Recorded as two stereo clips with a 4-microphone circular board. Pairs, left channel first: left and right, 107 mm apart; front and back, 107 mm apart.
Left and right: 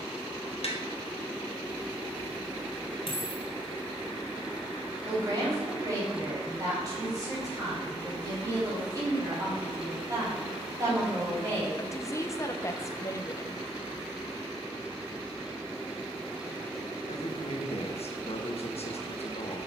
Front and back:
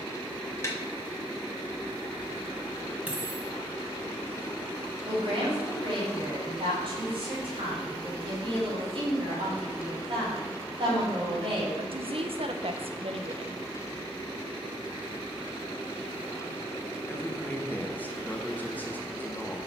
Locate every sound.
0.6 s tapping: 65° left, 1.2 m
3.1 s a dropped coin: 105° left, 2 m
5.1 s a woman speaking: 145° right, 3.5 m
11.8 s a woman speaking: 155° left, 0.9 m
17.1 s a man speaking: 75° left, 1.3 m